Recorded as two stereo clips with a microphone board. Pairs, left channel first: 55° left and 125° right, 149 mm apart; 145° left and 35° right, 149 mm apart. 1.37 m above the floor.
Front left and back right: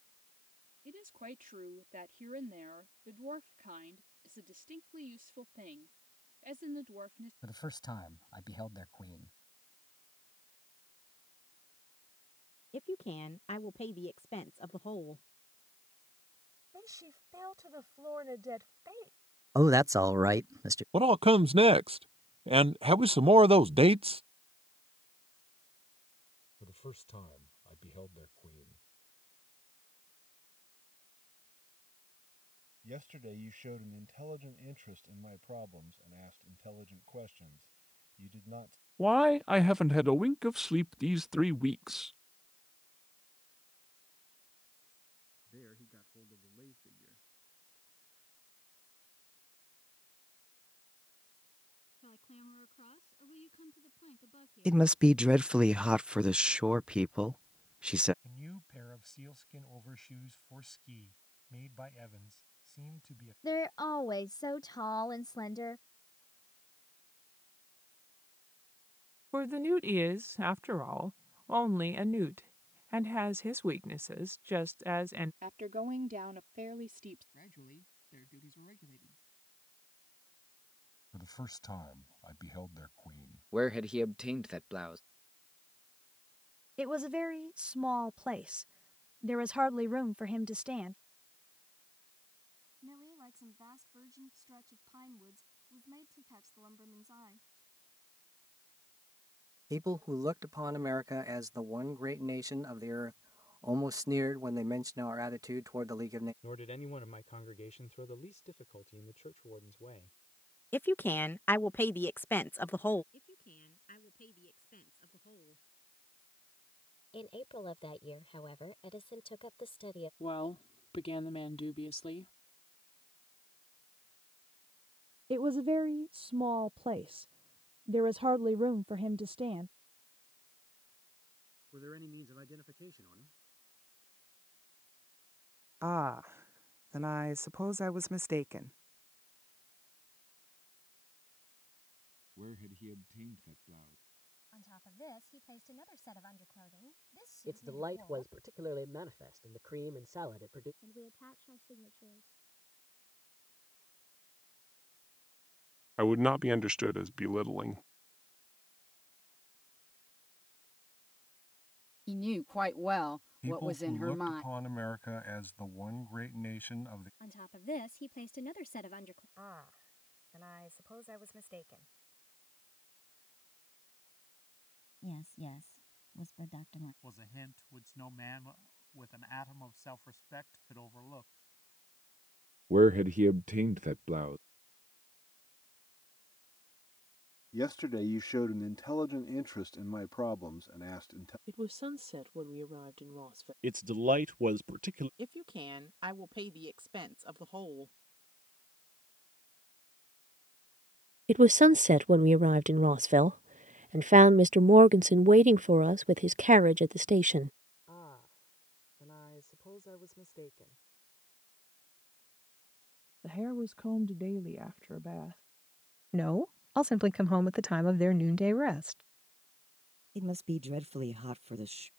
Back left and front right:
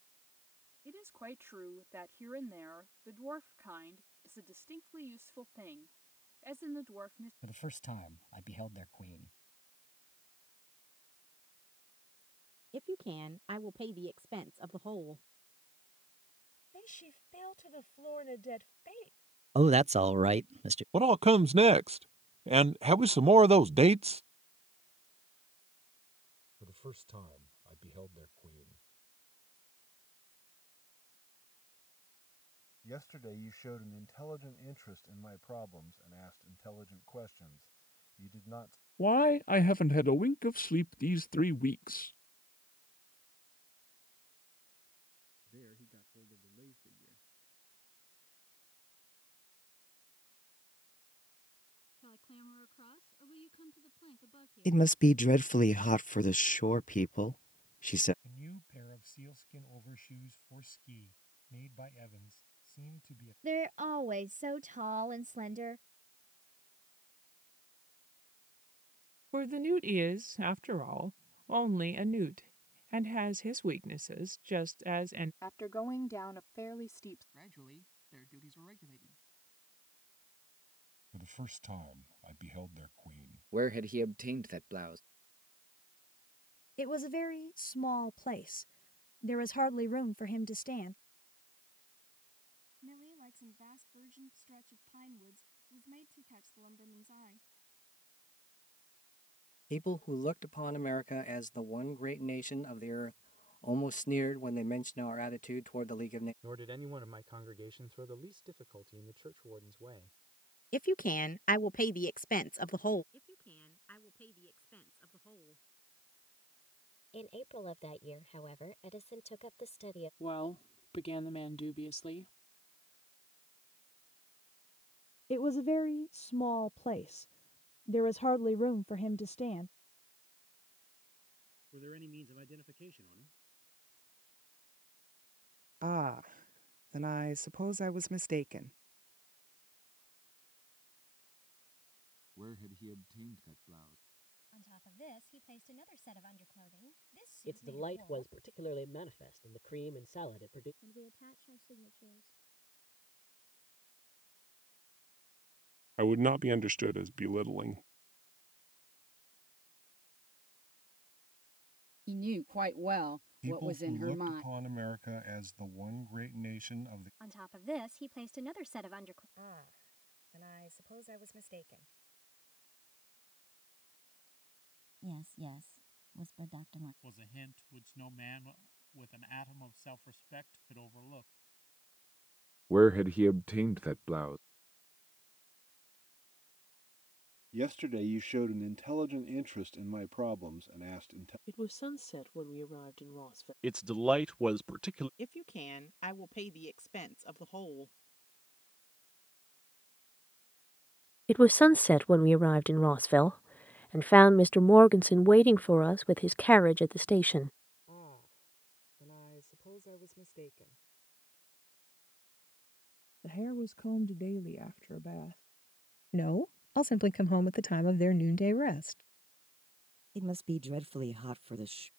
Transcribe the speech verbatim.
It is quite true that here and there the dwarf kind is a distinctly useful thing, as in the dwarf... For the first time, I beheld their queen. If you can, I will pay the expense of the whole. And she fell to the floor in a dead faint. Oh, that's all right, Mister What all comes next? And have we some more of those dates? For the first time, I beheld their queen. Yesterday you showed an intelligent interest in my problems and asked intelligent questions. You did not... Why, I haven't had a wink of sleep these three weeks. There he got hold of the lay figure. Shall I clamber across, or will you come to the plank above here? It must be dreadfully hot for the shore people, she said. A new pair of sealskin overshoes for ski, made by Evans, seemed to be a... They're always so tall and slender. For the newt is, after all, only a newt, and has his weaknesses, just as an... After going down a fairly steep... Gradually, their duties were regulated. For the first time, I beheld their queen. Where had he obtained that blouse? It was a very small place. There was hardly room for him to stand. Millie, like some vast virgin stretch of pine woods, was made to catch the lumberman's eye. People who looked upon America as the one great nation of the earth almost sneered when they mentioned our attitude toward the League of Nations. Nor did anyone of my congregation throw the least difficulty in the church warden's way. If you can, I will pay the expense of the whole. If you can, I will pay the expense of the whole. In April of that year, however, Edison took up the study of... Well, began the man dubiously. It was a very small place. There was hardly room for him to stand. Were there any means of identification on him? Ah, then I suppose I was mistaken. Where had he obtained that blouse? On top of this, he placed another set of underclothing. This its delight was particularly manifest in the cream and salad it produced. And we attached our signatures. I would not be understood as belittling. He knew quite well People what was in her mind. Upon America as the one great nation of the... On top of this, he placed another set of underclothing. Ah, then I suppose I was mistaken. Yes, yes, whispered Doctor Lund. Was a hint which no man with an atom of self-respect could overlook. Where had he obtained that blouse? Yesterday you showed an intelligent interest in my problems and asked... It was sunset when we arrived in Rossville. Its delight was particular... If you can, I will pay the expense of the whole. It was sunset when we arrived in Rossville, and found Mister Morganson waiting for us with his carriage at the station. Ah, then I suppose I was mistaken. The hair was combed daily after a bath. No, I'll simply come home at the time of their noonday rest. It must be dreadfully hot for the sh...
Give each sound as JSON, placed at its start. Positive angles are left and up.
{"t": 0.8, "sound": "a woman speaking", "azimuth_deg": -105}
{"t": 7.4, "sound": "a man speaking", "azimuth_deg": 115}
{"t": 12.7, "sound": "a woman speaking", "azimuth_deg": 15}
{"t": 16.7, "sound": "a woman speaking", "azimuth_deg": 170}
{"t": 19.6, "sound": "a man speaking", "azimuth_deg": -60}
{"t": 20.9, "sound": "a man speaking", "azimuth_deg": -75}
{"t": 26.6, "sound": "a man speaking", "azimuth_deg": 15}
{"t": 32.8, "sound": "a man speaking", "azimuth_deg": -150}
{"t": 39.0, "sound": "a man speaking", "azimuth_deg": 150}
{"t": 45.5, "sound": "a man speaking", "azimuth_deg": -25}
{"t": 52.0, "sound": "a woman speaking", "azimuth_deg": 95}
{"t": 54.6, "sound": "a man speaking", "azimuth_deg": 155}
{"t": 58.2, "sound": "a man speaking", "azimuth_deg": 145}
{"t": 63.4, "sound": "a woman speaking", "azimuth_deg": -5}
{"t": 69.3, "sound": "a woman speaking", "azimuth_deg": -50}
{"t": 75.4, "sound": "a woman speaking", "azimuth_deg": -145}
{"t": 77.3, "sound": "a man speaking", "azimuth_deg": 55}
{"t": 81.1, "sound": "a man speaking", "azimuth_deg": -5}
{"t": 83.5, "sound": "a man speaking", "azimuth_deg": -40}
{"t": 86.8, "sound": "a woman speaking", "azimuth_deg": 155}
{"t": 92.8, "sound": "a woman speaking", "azimuth_deg": -60}
{"t": 99.7, "sound": "a man speaking", "azimuth_deg": 170}
{"t": 106.4, "sound": "a man speaking", "azimuth_deg": 20}
{"t": 110.7, "sound": "a woman speaking", "azimuth_deg": 130}
{"t": 113.1, "sound": "a woman speaking", "azimuth_deg": 70}
{"t": 117.1, "sound": "a woman speaking", "azimuth_deg": 105}
{"t": 120.2, "sound": "a woman speaking", "azimuth_deg": 100}
{"t": 125.3, "sound": "a woman speaking", "azimuth_deg": -175}
{"t": 131.7, "sound": "a man speaking", "azimuth_deg": -60}
{"t": 135.8, "sound": "a woman speaking", "azimuth_deg": -50}
{"t": 142.4, "sound": "a man speaking", "azimuth_deg": -95}
{"t": 144.5, "sound": "a woman speaking", "azimuth_deg": 120}
{"t": 147.5, "sound": "a man speaking", "azimuth_deg": 170}
{"t": 150.8, "sound": "a woman speaking", "azimuth_deg": 130}
{"t": 156.0, "sound": "a man speaking", "azimuth_deg": -40}
{"t": 162.1, "sound": "a woman speaking", "azimuth_deg": -35}
{"t": 163.4, "sound": "a man speaking", "azimuth_deg": -20}
{"t": 167.2, "sound": "a woman speaking", "azimuth_deg": 50}
{"t": 169.4, "sound": "a woman speaking", "azimuth_deg": -45}
{"t": 175.0, "sound": "a woman speaking", "azimuth_deg": 15}
{"t": 177.0, "sound": "a man speaking", "azimuth_deg": 125}
{"t": 182.7, "sound": "a man speaking", "azimuth_deg": -110}
{"t": 187.5, "sound": "a man speaking", "azimuth_deg": -5}
{"t": 191.5, "sound": "a woman speaking", "azimuth_deg": -170}
{"t": 193.6, "sound": "a man speaking", "azimuth_deg": -120}
{"t": 195.2, "sound": "a woman speaking", "azimuth_deg": 180}
{"t": 201.3, "sound": "a woman speaking", "azimuth_deg": -135}
{"t": 207.9, "sound": "a woman speaking", "azimuth_deg": 120}
{"t": 213.2, "sound": "a woman speaking", "azimuth_deg": 155}
{"t": 216.1, "sound": "a woman speaking", "azimuth_deg": 150}
{"t": 220.2, "sound": "a man speaking", "azimuth_deg": -80}